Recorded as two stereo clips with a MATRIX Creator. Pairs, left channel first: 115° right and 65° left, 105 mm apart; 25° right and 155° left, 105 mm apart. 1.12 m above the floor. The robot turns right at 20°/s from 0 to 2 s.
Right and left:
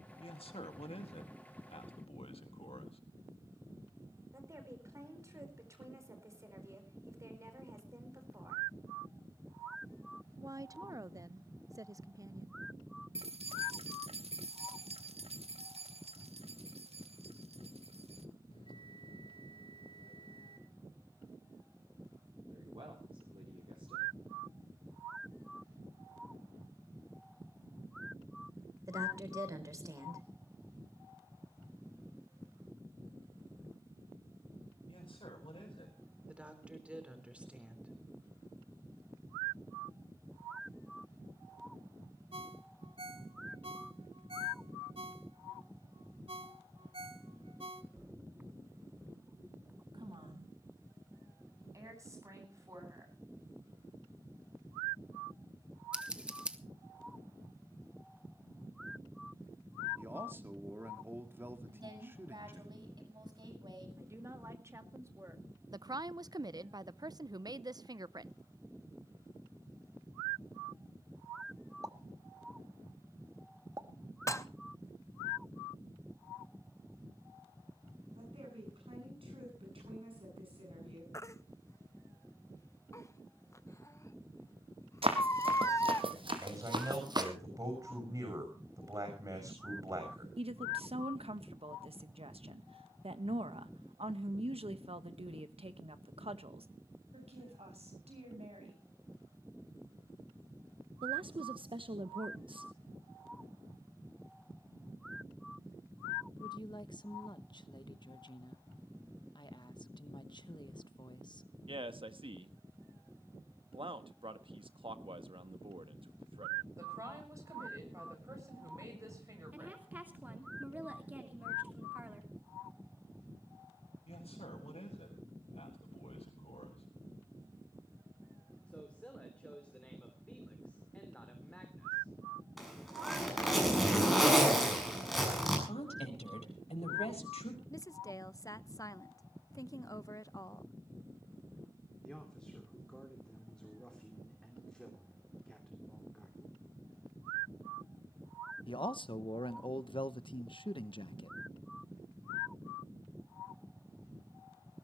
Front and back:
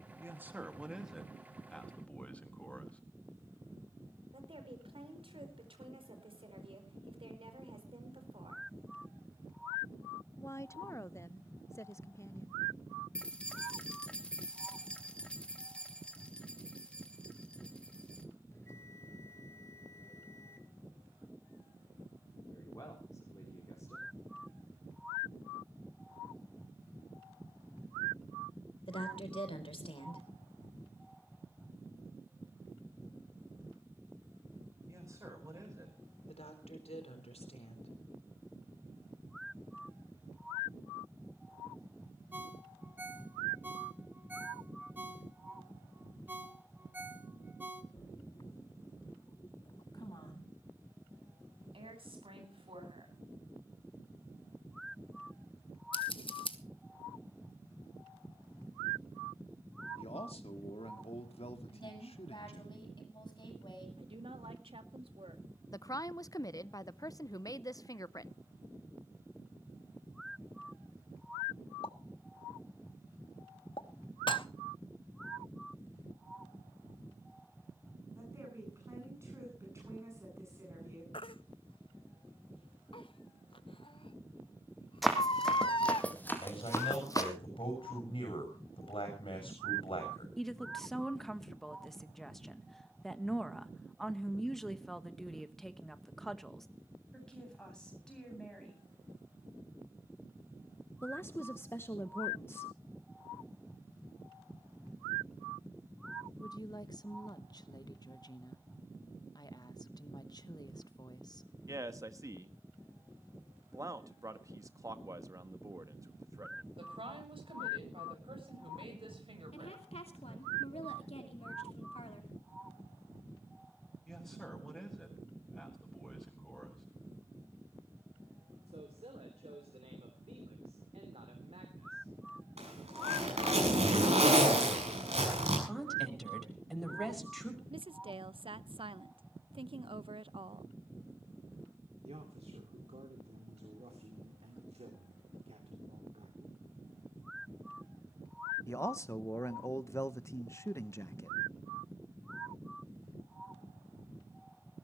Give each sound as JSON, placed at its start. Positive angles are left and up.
{"t": 0.2, "sound": "a man speaking", "azimuth_deg": -135, "distance_m": 2.0}
{"t": 4.3, "sound": "a woman speaking", "azimuth_deg": 130, "distance_m": 4.5}
{"t": 10.4, "sound": "a woman speaking", "azimuth_deg": 30, "distance_m": 0.5}
{"t": 13.2, "sound": "keys jangling", "azimuth_deg": 60, "distance_m": 1.5}
{"t": 18.5, "sound": "a bell", "azimuth_deg": -85, "distance_m": 3.0}
{"t": 22.5, "sound": "a man speaking", "azimuth_deg": 40, "distance_m": 4.0}
{"t": 28.9, "sound": "a woman speaking", "azimuth_deg": 10, "distance_m": 3.5}
{"t": 34.9, "sound": "a man speaking", "azimuth_deg": -145, "distance_m": 5.5}
{"t": 36.3, "sound": "a woman speaking", "azimuth_deg": -10, "distance_m": 3.5}
{"t": 42.3, "sound": "a ringtone", "azimuth_deg": 90, "distance_m": 2.0}
{"t": 47.9, "sound": "a splash", "azimuth_deg": 5, "distance_m": 0.7}
{"t": 49.9, "sound": "a woman speaking", "azimuth_deg": 30, "distance_m": 8.5}
{"t": 51.7, "sound": "a woman speaking", "azimuth_deg": 130, "distance_m": 9.0}
{"t": 55.9, "sound": "scissors", "azimuth_deg": -10, "distance_m": 1.2}
{"t": 60.0, "sound": "a man speaking", "azimuth_deg": 0, "distance_m": 2.0}
{"t": 61.7, "sound": "a woman speaking", "azimuth_deg": 25, "distance_m": 7.5}
{"t": 64.0, "sound": "a woman speaking", "azimuth_deg": 130, "distance_m": 2.0}
{"t": 65.7, "sound": "a woman speaking", "azimuth_deg": 25, "distance_m": 0.5}
{"t": 71.8, "sound": "a pop", "azimuth_deg": 15, "distance_m": 1.4}
{"t": 74.3, "sound": "dishes clattering", "azimuth_deg": -55, "distance_m": 0.8}
{"t": 78.2, "sound": "a woman speaking", "azimuth_deg": 95, "distance_m": 9.5}
{"t": 81.1, "sound": "a baby crying", "azimuth_deg": -50, "distance_m": 0.6}
{"t": 85.0, "sound": "running footsteps", "azimuth_deg": 70, "distance_m": 2.5}
{"t": 86.4, "sound": "a man speaking", "azimuth_deg": 15, "distance_m": 7.0}
{"t": 90.4, "sound": "a woman speaking", "azimuth_deg": 65, "distance_m": 1.4}
{"t": 97.1, "sound": "a woman speaking", "azimuth_deg": 60, "distance_m": 9.5}
{"t": 101.0, "sound": "a woman speaking", "azimuth_deg": 45, "distance_m": 0.9}
{"t": 106.4, "sound": "a woman speaking", "azimuth_deg": -70, "distance_m": 1.0}
{"t": 111.7, "sound": "a man speaking", "azimuth_deg": 100, "distance_m": 1.3}
{"t": 116.8, "sound": "a woman speaking", "azimuth_deg": 125, "distance_m": 7.0}
{"t": 119.5, "sound": "a woman speaking", "azimuth_deg": -5, "distance_m": 2.5}
{"t": 124.0, "sound": "a man speaking", "azimuth_deg": -105, "distance_m": 5.5}
{"t": 128.7, "sound": "a man speaking", "azimuth_deg": 170, "distance_m": 3.0}
{"t": 132.6, "sound": "a zipper", "azimuth_deg": 160, "distance_m": 7.5}
{"t": 135.7, "sound": "a woman speaking", "azimuth_deg": -110, "distance_m": 5.0}
{"t": 137.7, "sound": "a woman speaking", "azimuth_deg": -170, "distance_m": 0.5}
{"t": 142.0, "sound": "a man speaking", "azimuth_deg": 165, "distance_m": 3.0}
{"t": 148.7, "sound": "a man speaking", "azimuth_deg": -85, "distance_m": 0.7}